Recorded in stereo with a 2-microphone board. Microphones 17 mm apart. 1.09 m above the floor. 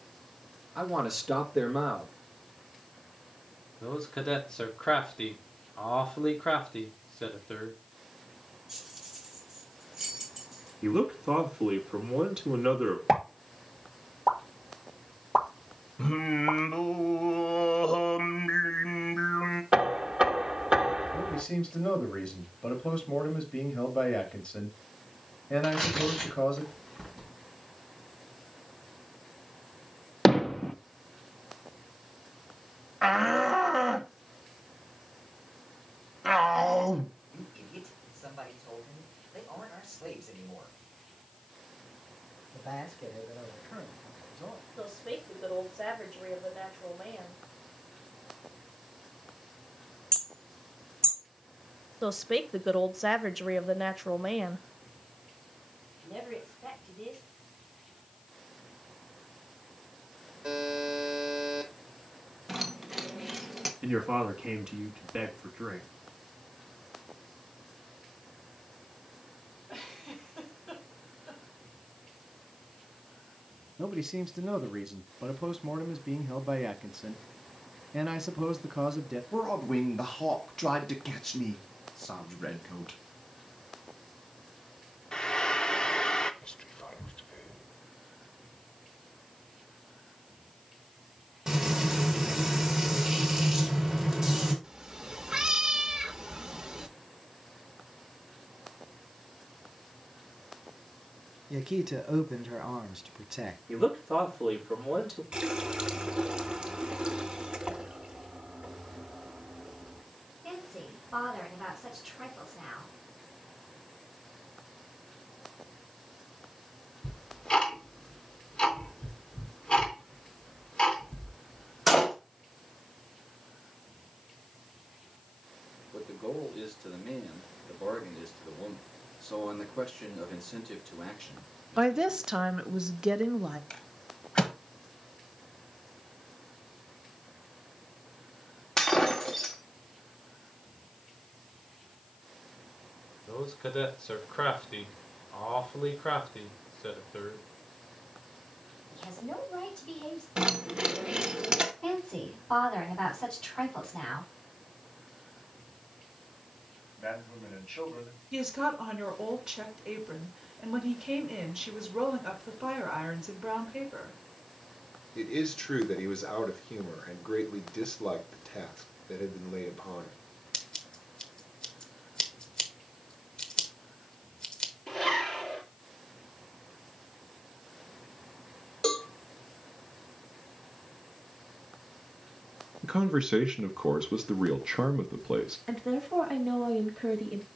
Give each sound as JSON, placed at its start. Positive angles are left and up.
{"t": 0.8, "sound": "a man speaking", "side_deg": -10, "distance_m": 1.5}
{"t": 3.8, "sound": "a man speaking", "side_deg": 45, "distance_m": 1.2}
{"t": 8.7, "sound": "keys jangling", "side_deg": -20, "distance_m": 2.5}
{"t": 10.8, "sound": "a man speaking", "side_deg": -60, "distance_m": 1.6}
{"t": 13.1, "sound": "a pop", "side_deg": -5, "distance_m": 1.2}
{"t": 16.0, "sound": "singing", "side_deg": 45, "distance_m": 0.6}
{"t": 19.7, "sound": "knocking", "side_deg": -65, "distance_m": 0.8}
{"t": 21.1, "sound": "a man speaking", "side_deg": 65, "distance_m": 1.8}
{"t": 25.6, "sound": "tearing paper", "side_deg": 10, "distance_m": 3.5}
{"t": 30.2, "sound": "hammering", "side_deg": 15, "distance_m": 0.5}
{"t": 33.0, "sound": "a shout", "side_deg": -10, "distance_m": 0.9}
{"t": 37.3, "sound": "a man speaking", "side_deg": 15, "distance_m": 4.5}
{"t": 42.5, "sound": "a man speaking", "side_deg": 40, "distance_m": 4.0}
{"t": 44.8, "sound": "a woman speaking", "side_deg": 20, "distance_m": 4.5}
{"t": 50.1, "sound": "hammering", "side_deg": 50, "distance_m": 1.7}
{"t": 52.0, "sound": "a woman speaking", "side_deg": -5, "distance_m": 0.5}
{"t": 56.0, "sound": "a woman speaking", "side_deg": 25, "distance_m": 4.5}
{"t": 60.4, "sound": "a buzzer", "side_deg": -45, "distance_m": 1.6}
{"t": 62.5, "sound": "keys jangling", "side_deg": -10, "distance_m": 0.9}
{"t": 63.8, "sound": "a man speaking", "side_deg": -55, "distance_m": 1.7}
{"t": 69.7, "sound": "a giggle", "side_deg": 15, "distance_m": 4.5}
{"t": 73.8, "sound": "a man speaking", "side_deg": -25, "distance_m": 0.8}
{"t": 79.3, "sound": "a man speaking", "side_deg": 25, "distance_m": 1.2}
{"t": 85.1, "sound": "frying", "side_deg": 55, "distance_m": 0.6}
{"t": 86.4, "sound": "whispering", "side_deg": 70, "distance_m": 0.6}
{"t": 91.5, "sound": "frying", "side_deg": -35, "distance_m": 2.0}
{"t": 94.6, "sound": "a cat meowing", "side_deg": -45, "distance_m": 0.6}
{"t": 101.5, "sound": "a man speaking", "side_deg": -30, "distance_m": 0.8}
{"t": 103.7, "sound": "a man speaking", "side_deg": -5, "distance_m": 3.0}
{"t": 105.3, "sound": "a running tap", "side_deg": -65, "distance_m": 0.8}
{"t": 110.4, "sound": "a woman speaking", "side_deg": -25, "distance_m": 3.5}
{"t": 117.0, "sound": "ticking", "side_deg": 65, "distance_m": 3.5}
{"t": 121.9, "sound": "a door slam", "side_deg": -5, "distance_m": 2.5}
{"t": 125.9, "sound": "a man speaking", "side_deg": 20, "distance_m": 1.8}
{"t": 131.8, "sound": "a woman speaking", "side_deg": -45, "distance_m": 0.7}
{"t": 133.7, "sound": "a rattle", "side_deg": 60, "distance_m": 1.2}
{"t": 138.8, "sound": "breaking glass", "side_deg": 25, "distance_m": 1.5}
{"t": 143.3, "sound": "a man speaking", "side_deg": 50, "distance_m": 1.5}
{"t": 148.9, "sound": "a woman speaking", "side_deg": 60, "distance_m": 3.0}
{"t": 150.4, "sound": "keys jangling", "side_deg": -60, "distance_m": 0.7}
{"t": 151.8, "sound": "a woman speaking", "side_deg": 45, "distance_m": 4.0}
{"t": 157.0, "sound": "a man speaking", "side_deg": 15, "distance_m": 5.0}
{"t": 158.3, "sound": "a woman speaking", "side_deg": -30, "distance_m": 2.5}
{"t": 165.2, "sound": "a man speaking", "side_deg": 45, "distance_m": 1.4}
{"t": 170.5, "sound": "scissors", "side_deg": 55, "distance_m": 0.9}
{"t": 174.9, "sound": "a zipper", "side_deg": 20, "distance_m": 5.0}
{"t": 178.8, "sound": "a cowbell", "side_deg": 45, "distance_m": 0.8}
{"t": 182.8, "sound": "a man speaking", "side_deg": -40, "distance_m": 0.7}
{"t": 185.7, "sound": "a woman speaking", "side_deg": -5, "distance_m": 1.7}